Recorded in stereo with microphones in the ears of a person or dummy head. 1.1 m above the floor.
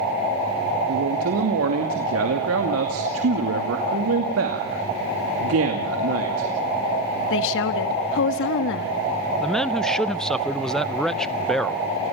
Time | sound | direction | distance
0.9 | a man speaking | 80° right | 2.5 m
7.3 | a woman speaking | 75° left (ahead or behind) | 1.4 m
9.4 | a man speaking | centre (ahead or behind) | 0.6 m